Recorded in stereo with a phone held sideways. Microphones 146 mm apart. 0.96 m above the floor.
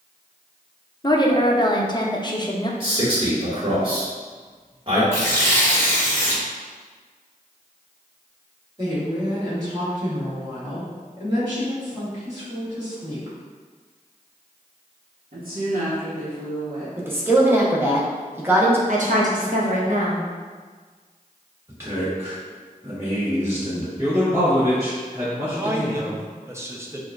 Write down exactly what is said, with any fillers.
Nor did Arabella intend that she should know. Sixty across. I... They read and talked to her a while, and then she went some peacefully to sleep. And soon after they flew away. With the skill of an acrobat, he got into... I tried to discover it now. The Turk, amazed and... Fyodor Pavlovich had much to do. That's just it.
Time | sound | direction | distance
1.0 | a woman speaking | 30° left (ahead or behind) | 0.6 m
2.8 | a man speaking | 35° right (ahead or behind) | 1.5 m
5.1 | tearing paper | 20° left (ahead or behind) | 1.3 m
8.8 | a woman speaking | 30° right (ahead or behind) | 1.9 m
15.3 | a woman speaking | 70° right (ahead or behind) | 1.0 m
17.0 | a woman speaking | 15° right (ahead or behind) | 0.9 m
18.9 | a woman speaking | 60° right (ahead or behind) | 0.9 m
21.7 | a man speaking | 20° right (ahead or behind) | 1.4 m
24.0 | a man speaking | 20° right (ahead or behind) | 1.9 m
25.6 | a man speaking | 20° right (ahead or behind) | 0.6 m